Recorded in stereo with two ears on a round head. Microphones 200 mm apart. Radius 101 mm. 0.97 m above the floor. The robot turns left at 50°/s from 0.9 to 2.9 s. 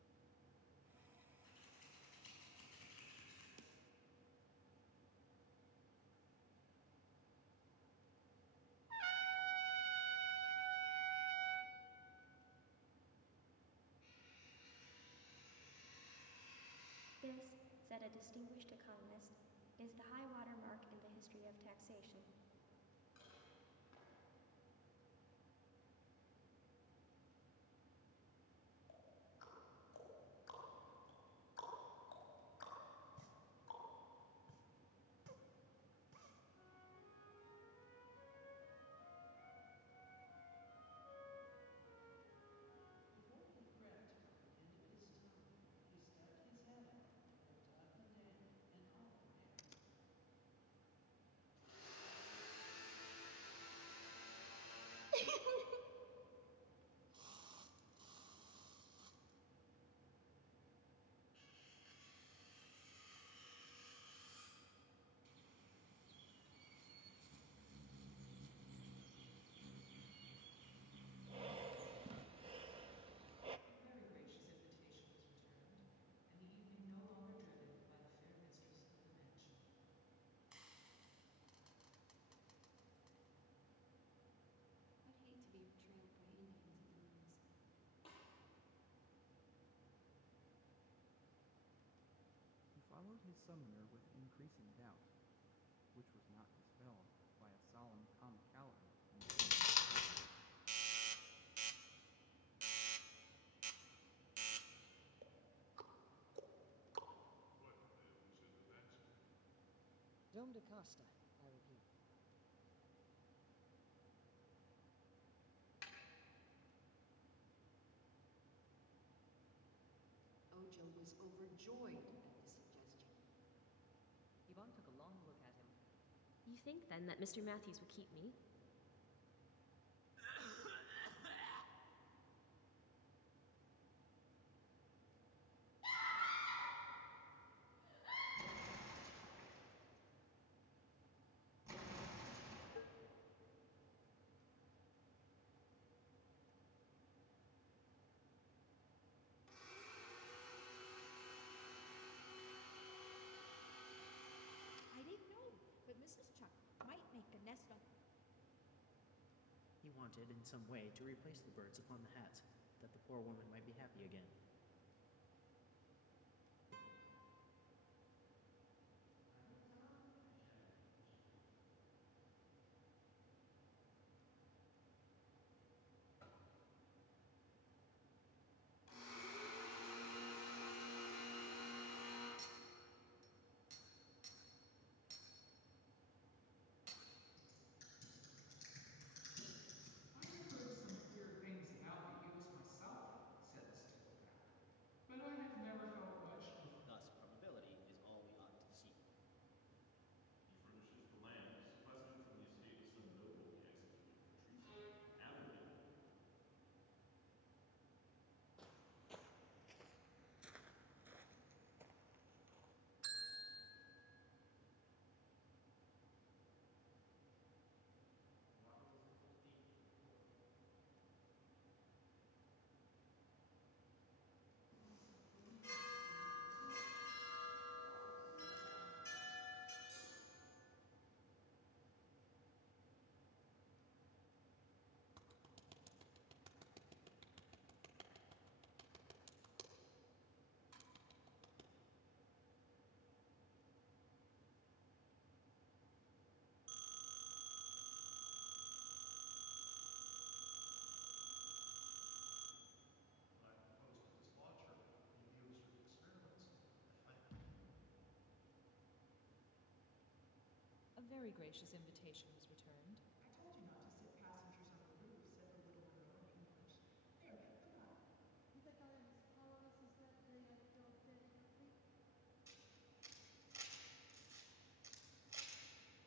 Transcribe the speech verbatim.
This, said a distinguished economist, is the high water mark in the history of taxation. I'd hate to be trailed by Indians at Nona's. He followed his summoner with increasing doubt, which was not dispelled by a solemn comicality in the What ails his majesty? Dom de Costa, I repeat. Ojo was overjoyed at the suggestion. Yvonne took a long look at him. You think, then, that Mister Matthews would keep me? I didn't know, but Missus Chuck might make a nest on... He wanted, in some way, to replace the birds upon the hats, that the poor woman might be happy again. About the eels myself, said the stickleback, but I have never felt much of... Thus, probability is all we ought to seek. He furnishes the lands. Precedent from the estate of some noble be executed for treason. Have it be. Water was the most dangerous in the world. When I proposed to dislodge her and use her experiments, I find... A very gracious invitation was returned. I told you not to sit passengers on the roof, said the little Monroe in English. There, look up. You think I am as powerless as that day I killed Betty Quickly?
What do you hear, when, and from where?
1.4 s scissors: 20° left (ahead or behind), 7.5 m; by 3.5 s 85° left, 7.5 m
3.6 s a snare drum: 55° right (ahead or behind), 0.9 m
8.9 s a trumpet: 55° right (ahead or behind), 1.1 m
14.0 s cutlery clinking: 85° left, 9 m
17.2 s a woman speaking: 40° right (ahead or behind), 1.5 m
23.2 s dishes clattering: 70° left (ahead or behind), 7.5 m
28.9 s ticking: 60° left (ahead or behind), 4.5 m
33.2 s a pop: 55° right (ahead or behind), 2.5 m
36.5 s a flute: 60° left (ahead or behind), 8 m
43.1 s a woman speaking: 25° left (ahead or behind), 6.5 m
49.6 s a finger snap: 30° left (ahead or behind), 1.2 m
51.6 s a blender: 65° left (ahead or behind), 8 m
55.1 s a giggle: 45° right (ahead or behind), 0.7 m
56.8 s a splash: 20° right (ahead or behind), 0.7 m
61.3 s cutlery clinking: 5° left (ahead or behind), 6.5 m
65.2 s a bird: 55° right (ahead or behind), 1.3 m
71.2 s breathing: 25° right (ahead or behind), 0.6 m
73.7 s a woman speaking: 50° left (ahead or behind), 6.5 m
80.5 s frying: 5° right (ahead or behind), 2.5 m
85.0 s a woman speaking: 30° right (ahead or behind), 2.5 m
88.0 s a snare drum: 25° left (ahead or behind), 8 m
92.8 s a man speaking: 10° right (ahead or behind), 0.7 m
99.2 s chewing: 35° left (ahead or behind), 0.7 m
100.7 s a doorbell: 35° right (ahead or behind), 0.7 m
105.2 s ticking: 50° right (ahead or behind), 1.2 m
107.6 s a man speaking: 75° left (ahead or behind), 4 m
110.3 s a man speaking: 20° right (ahead or behind), 0.5 m
115.8 s a snare drum: 75° left (ahead or behind), 2.5 m
120.5 s a woman speaking: 60° right (ahead or behind), 2 m
124.5 s a man speaking: 5° left (ahead or behind), 1.1 m
126.5 s a woman speaking: 50° left (ahead or behind), 0.7 m
130.2 s a cough: 55° right (ahead or behind), 1.1 m
135.8 s a scream: 25° left (ahead or behind), 8.5 m
138.3 s an explosion: 15° right (ahead or behind), 8.5 m
142.8 s dishes clattering: 60° left (ahead or behind), 0.8 m
149.5 s a blender: 5° left (ahead or behind), 3.5 m
154.9 s a woman speaking: 30° left (ahead or behind), 0.9 m
156.8 s a thud: 75° right (ahead or behind), 1.8 m
159.8 s a man speaking: 35° left (ahead or behind), 1.1 m
166.7 s a guitar: 50° right (ahead or behind), 1.9 m
169.3 s a man speaking: 75° left (ahead or behind), 7.5 m
176.2 s knocking: 10° left (ahead or behind), 3.5 m
178.9 s a blender: 80° left, 8 m
182.4 s a clink: 35° right (ahead or behind), 3.5 m
187.4 s typing on a keyboard: 40° left (ahead or behind), 8 m
190.1 s a woman speaking: 45° left (ahead or behind), 7.5 m
196.9 s a man speaking: 65° left (ahead or behind), 1.9 m
200.5 s a man speaking: 70° left (ahead or behind), 8 m
204.6 s a violin: 25° left (ahead or behind), 8.5 m
208.6 s footsteps: 5° left (ahead or behind), 2.5 m; by 212.7 s 10° right (ahead or behind), 2.0 m
213.0 s a bell: 80° right, 3 m
218.5 s a man speaking: 60° left (ahead or behind), 9.5 m
224.7 s a chime: 10° left (ahead or behind), 5.5 m
229.9 s a chime: 35° left (ahead or behind), 8 m
235.2 s a clap: 25° right (ahead or behind), 1.5 m
240.7 s dishes clattering: 85° right, 2 m
246.7 s a phone ringing: 75° right (ahead or behind), 1.7 m
253.4 s a man speaking: 85° left, 6.5 m
257.3 s a thud: 40° left (ahead or behind), 7 m
261.0 s a woman speaking: 25° left (ahead or behind), 0.9 m
263.2 s a woman speaking: 40° right (ahead or behind), 5.5 m
268.5 s a man speaking: 15° left (ahead or behind), 2.5 m
272.5 s a camera shutter: 15° right (ahead or behind), 4 m